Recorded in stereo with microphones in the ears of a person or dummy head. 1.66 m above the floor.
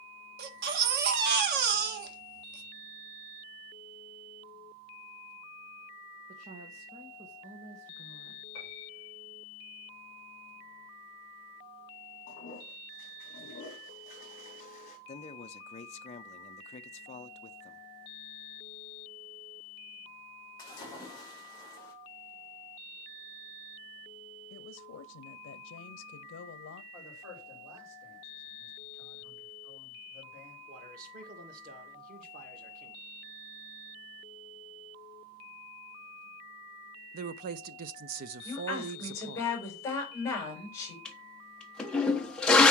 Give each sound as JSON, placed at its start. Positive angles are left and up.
{"t": 0.4, "sound": "a baby crying", "side_deg": -55, "distance_m": 1.4}
{"t": 6.3, "sound": "a woman speaking", "side_deg": -45, "distance_m": 1.4}
{"t": 8.6, "sound": "a piano", "side_deg": -40, "distance_m": 3.5}
{"t": 12.3, "sound": "a toilet flushing", "side_deg": 45, "distance_m": 2.5}
{"t": 15.1, "sound": "a man speaking", "side_deg": 35, "distance_m": 0.6}
{"t": 20.6, "sound": "a splash", "side_deg": 20, "distance_m": 5.0}
{"t": 24.5, "sound": "a woman speaking", "side_deg": 85, "distance_m": 0.7}
{"t": 26.9, "sound": "a man speaking", "side_deg": -10, "distance_m": 4.5}
{"t": 30.7, "sound": "a man speaking", "side_deg": -50, "distance_m": 2.5}
{"t": 37.1, "sound": "a woman speaking", "side_deg": -55, "distance_m": 0.6}
{"t": 38.4, "sound": "a woman speaking", "side_deg": 15, "distance_m": 6.0}
{"t": 41.0, "sound": "a toilet flushing", "side_deg": 5, "distance_m": 1.1}